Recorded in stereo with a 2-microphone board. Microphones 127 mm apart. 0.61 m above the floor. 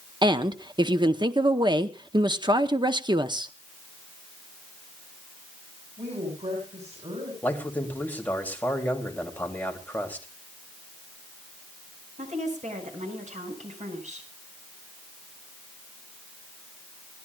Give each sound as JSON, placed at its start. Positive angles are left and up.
{"t": 0.2, "sound": "a woman speaking", "side_deg": -35, "distance_m": 0.8}
{"t": 6.0, "sound": "a woman speaking", "side_deg": -65, "distance_m": 6.0}
{"t": 7.4, "sound": "a man speaking", "side_deg": 15, "distance_m": 2.5}
{"t": 12.2, "sound": "a woman speaking", "side_deg": -75, "distance_m": 5.0}